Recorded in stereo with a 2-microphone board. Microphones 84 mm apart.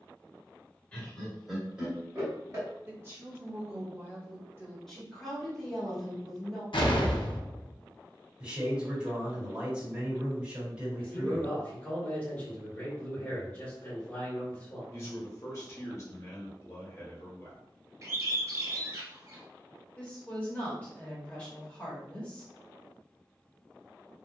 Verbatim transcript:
The children will go wild with Doom. She crowded the elephant with no end. The shades were drawn, and the lights in many rooms shone dimly As he through. rode off, he called my attention to a great blue heron just then flying over the swamp. These were the first tears the man with blood had ever wept. This was not an impression of hardness.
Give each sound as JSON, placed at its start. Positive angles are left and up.
{"t": 0.9, "sound": "laughter", "side_deg": 15, "distance_m": 1.6}
{"t": 2.9, "sound": "a woman speaking", "side_deg": -30, "distance_m": 1.2}
{"t": 4.9, "sound": "a woman speaking", "side_deg": 5, "distance_m": 1.2}
{"t": 6.7, "sound": "an explosion", "side_deg": 75, "distance_m": 0.5}
{"t": 8.4, "sound": "a man speaking", "side_deg": -15, "distance_m": 1.8}
{"t": 11.0, "sound": "a man speaking", "side_deg": 25, "distance_m": 1.8}
{"t": 14.9, "sound": "a man speaking", "side_deg": 35, "distance_m": 1.2}
{"t": 18.0, "sound": "a bird", "side_deg": -40, "distance_m": 0.7}
{"t": 20.0, "sound": "a woman speaking", "side_deg": 15, "distance_m": 1.2}